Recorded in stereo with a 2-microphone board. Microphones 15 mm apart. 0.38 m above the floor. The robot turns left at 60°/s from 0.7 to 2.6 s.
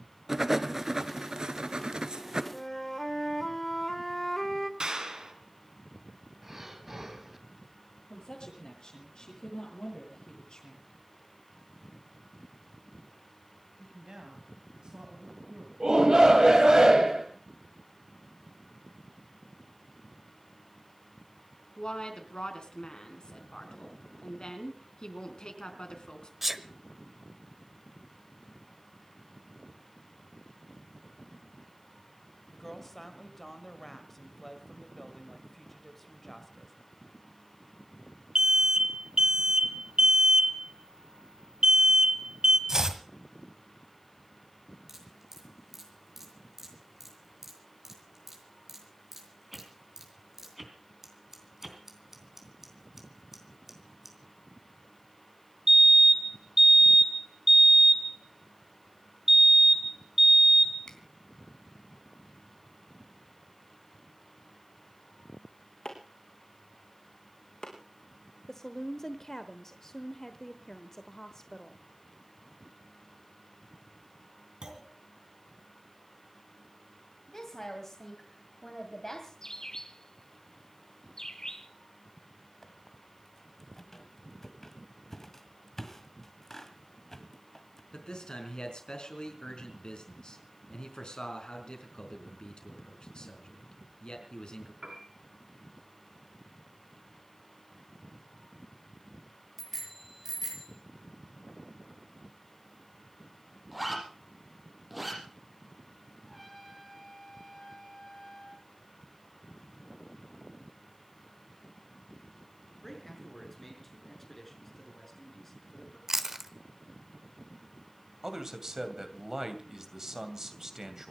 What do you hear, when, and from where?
0.3 s writing: 20° right, 0.8 m; by 2.4 s 125° right, 0.8 m
2.5 s a flute: 20° left (ahead or behind), 1.3 m
4.8 s a clap: 65° right (ahead or behind), 3.5 m
6.4 s breathing: 30° right (ahead or behind), 2 m
8.1 s a woman speaking: 65° left (ahead or behind), 9 m
13.8 s a man speaking: 65° right (ahead or behind), 2.5 m
15.8 s a shout: 60° right (ahead or behind), 1.8 m
21.8 s a woman speaking: 70° left (ahead or behind), 3.5 m
26.4 s a sneeze: 10° right (ahead or behind), 1.2 m
32.5 s a woman speaking: 15° left (ahead or behind), 2 m
38.4 s an alarm: 60° right (ahead or behind), 1.4 m
42.7 s chopping: 40° right (ahead or behind), 1.7 m
44.9 s dripping: 25° right (ahead or behind), 6 m
49.5 s a whoosh: 10° right (ahead or behind), 3 m
51.0 s scissors: 25° right (ahead or behind), 3.5 m
55.7 s a fire alarm: 30° right (ahead or behind), 2.0 m
60.9 s a finger snap: 55° left (ahead or behind), 3.5 m
65.8 s chopping: 65° left (ahead or behind), 4 m
68.5 s a woman speaking: 30° left (ahead or behind), 1.0 m
74.6 s a clunk: 55° right (ahead or behind), 5 m
77.3 s a woman speaking: 40° left (ahead or behind), 2.5 m
79.4 s a bird: 45° left (ahead or behind), 1.1 m
82.6 s a squeak: 25° left (ahead or behind), 1.7 m
87.9 s a man speaking: 75° left (ahead or behind), 4.5 m
94.8 s a piano: 60° right (ahead or behind), 5 m
99.6 s a bicycle bell: 25° right (ahead or behind), 5.5 m
103.7 s a zipper: 10° right (ahead or behind), 6 m
106.2 s a trumpet: centre (ahead or behind), 6.5 m
112.8 s a man speaking: 15° left (ahead or behind), 6 m
116.1 s chewing: 30° right (ahead or behind), 1.4 m
118.2 s a man speaking: 35° right (ahead or behind), 2.5 m